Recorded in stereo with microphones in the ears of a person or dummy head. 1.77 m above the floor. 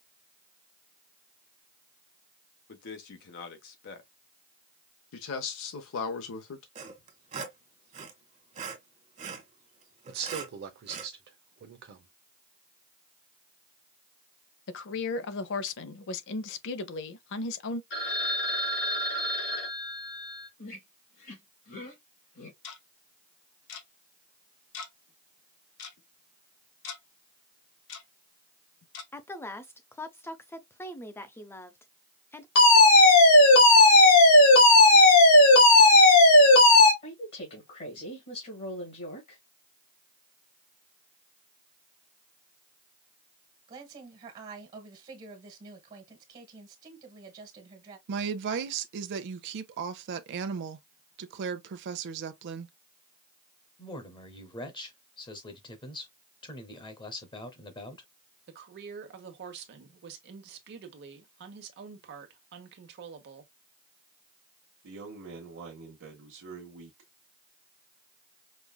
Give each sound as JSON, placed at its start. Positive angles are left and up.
{"t": 2.7, "sound": "a man speaking", "side_deg": 55, "distance_m": 0.9}
{"t": 5.1, "sound": "a man speaking", "side_deg": 70, "distance_m": 0.7}
{"t": 6.8, "sound": "sawing", "side_deg": -40, "distance_m": 1.7}
{"t": 10.1, "sound": "a man speaking", "side_deg": -60, "distance_m": 0.9}
{"t": 14.7, "sound": "a woman speaking", "side_deg": 70, "distance_m": 0.7}
{"t": 17.9, "sound": "a phone ringing", "side_deg": 75, "distance_m": 3.0}
{"t": 20.6, "sound": "a squeak", "side_deg": 50, "distance_m": 3.0}
{"t": 22.6, "sound": "ticking", "side_deg": 75, "distance_m": 0.8}
{"t": 29.1, "sound": "a woman speaking", "side_deg": 10, "distance_m": 0.6}
{"t": 32.5, "sound": "a fire alarm", "side_deg": 80, "distance_m": 2.0}
{"t": 37.0, "sound": "a woman speaking", "side_deg": 55, "distance_m": 1.9}
{"t": 43.7, "sound": "a woman speaking", "side_deg": -35, "distance_m": 1.6}
{"t": 48.1, "sound": "a woman speaking", "side_deg": -60, "distance_m": 0.6}
{"t": 53.8, "sound": "a man speaking", "side_deg": 20, "distance_m": 0.9}
{"t": 58.5, "sound": "a woman speaking", "side_deg": -60, "distance_m": 1.1}
{"t": 64.8, "sound": "a man speaking", "side_deg": -70, "distance_m": 1.1}